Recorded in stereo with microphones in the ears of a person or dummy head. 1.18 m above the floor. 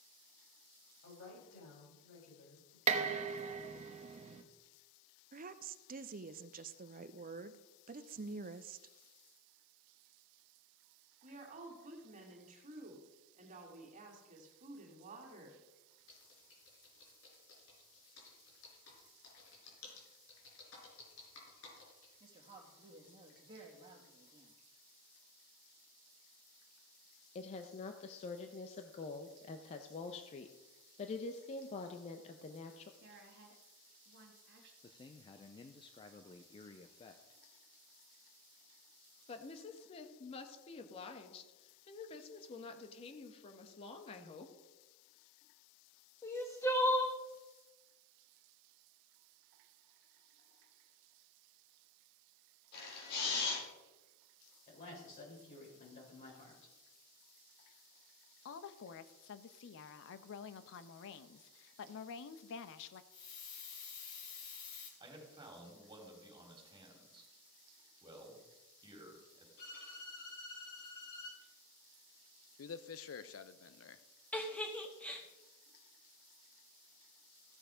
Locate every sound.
1.0 s a woman speaking: 70° left (ahead or behind), 7.5 m
2.9 s dishes clattering: 35° right (ahead or behind), 0.9 m
5.3 s a woman speaking: 45° right (ahead or behind), 0.7 m
11.2 s a woman speaking: 45° right (ahead or behind), 2.5 m
16.0 s typing on a keyboard: 80° left, 4.5 m
22.2 s a woman speaking: 40° right (ahead or behind), 1.8 m
27.4 s a woman speaking: 40° left (ahead or behind), 0.8 m
33.0 s a woman speaking: 55° right (ahead or behind), 2 m
34.8 s a man speaking: 25° left (ahead or behind), 0.6 m
39.3 s a woman speaking: 35° left (ahead or behind), 1.5 m
46.2 s crying: 10° left (ahead or behind), 1.7 m
52.7 s a camera shutter: 65° left (ahead or behind), 7 m
54.7 s a man speaking: 45° left (ahead or behind), 4 m
58.5 s a woman speaking: 70° left (ahead or behind), 0.8 m
63.1 s a hiss: 30° left (ahead or behind), 3 m
65.0 s a man speaking: 25° right (ahead or behind), 3.5 m
69.6 s a violin: 60° left (ahead or behind), 6.5 m
72.6 s a man speaking: 75° left (ahead or behind), 0.7 m
74.3 s a giggle: 5° left (ahead or behind), 1.1 m